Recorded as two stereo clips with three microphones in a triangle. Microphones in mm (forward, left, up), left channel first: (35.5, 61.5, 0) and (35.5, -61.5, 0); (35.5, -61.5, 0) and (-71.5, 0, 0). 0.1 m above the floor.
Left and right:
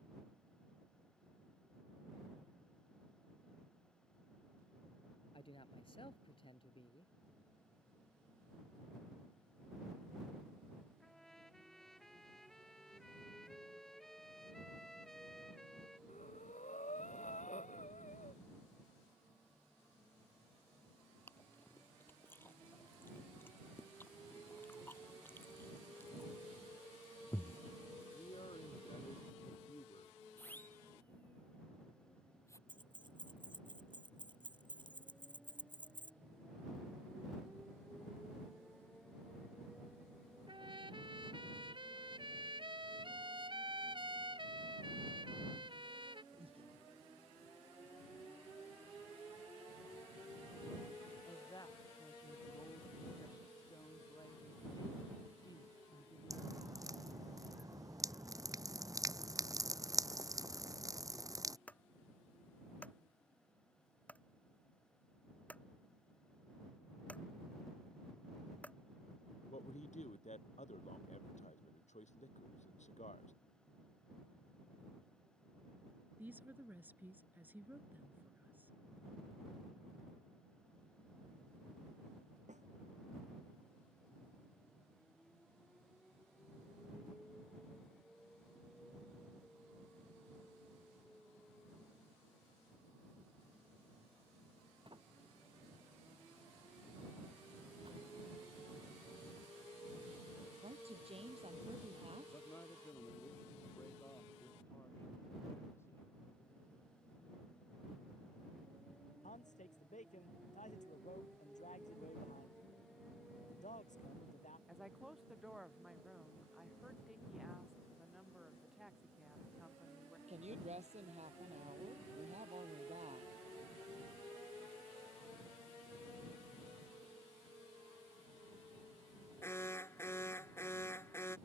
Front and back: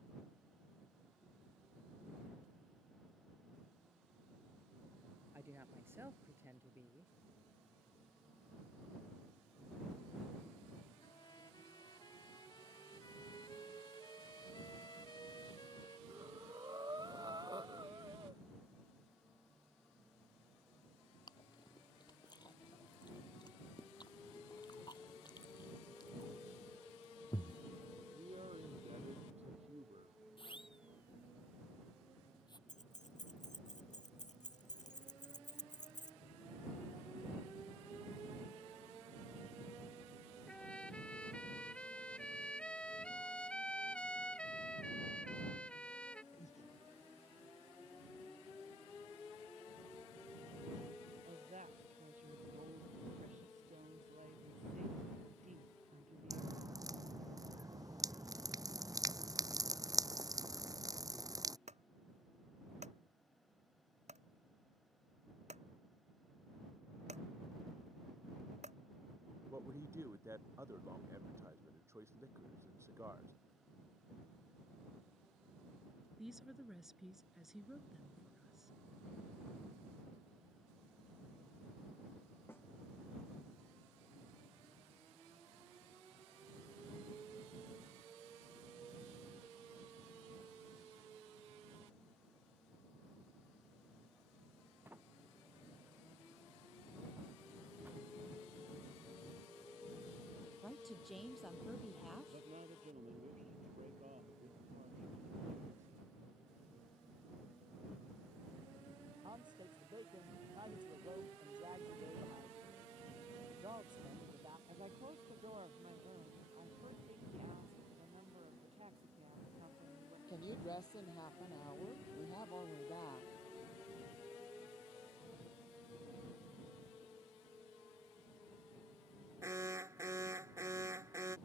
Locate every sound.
5.3 s a man speaking: 90° left
11.0 s a trumpet: 5° left
16.1 s breathing: 95° left
21.3 s chewing: 20° left
28.1 s a man speaking: 125° left
30.4 s a siren: 15° left; by 32.6 s 25° left
32.7 s keys jangling: 40° right
40.5 s a trumpet: 110° right
46.3 s breathing: 50° right
51.2 s a woman speaking: 145° left
56.3 s dripping: 150° right
61.7 s a clunk: 170° left
69.5 s a man speaking: 85° left
76.2 s a woman speaking: 130° right
82.5 s a snare drum: 105° right
94.8 s a sliding door: 135° right
100.6 s a woman speaking: 120° right
102.3 s a man speaking: 160° left
109.2 s a man speaking: 100° left
114.7 s a woman speaking: straight behind
120.3 s a woman speaking: 85° right
129.4 s an alarm: 130° left